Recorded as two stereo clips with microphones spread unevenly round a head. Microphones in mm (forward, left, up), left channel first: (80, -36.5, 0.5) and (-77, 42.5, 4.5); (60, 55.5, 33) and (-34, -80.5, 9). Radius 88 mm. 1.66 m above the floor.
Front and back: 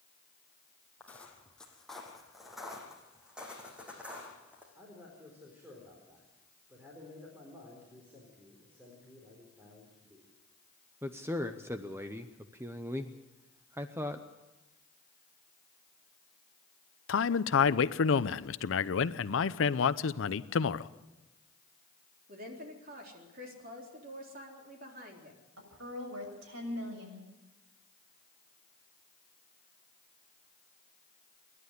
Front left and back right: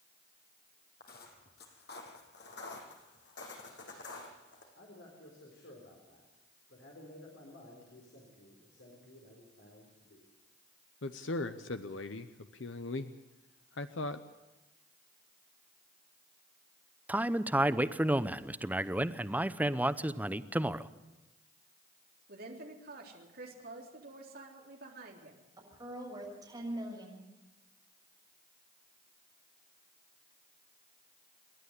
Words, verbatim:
I did not feel so sure about that, but having made up my mind to be a centipede, a centipede I was bound to be. But sir, said the lady appealingly, I thought... Time and tide wait for no man, Mister Magruin, and my friend wants his money tomorrow. With infinite caution, Chris closed the door silently behind him. A pearl worth ten million.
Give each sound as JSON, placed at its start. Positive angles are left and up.
{"t": 1.0, "sound": "footsteps", "azimuth_deg": 55, "distance_m": 3.0}
{"t": 4.8, "sound": "a man speaking", "azimuth_deg": 75, "distance_m": 4.0}
{"t": 11.0, "sound": "a man speaking", "azimuth_deg": 75, "distance_m": 0.8}
{"t": 17.1, "sound": "a man speaking", "azimuth_deg": -40, "distance_m": 0.8}
{"t": 22.3, "sound": "a woman speaking", "azimuth_deg": -165, "distance_m": 3.5}
{"t": 25.6, "sound": "a woman speaking", "azimuth_deg": 160, "distance_m": 7.0}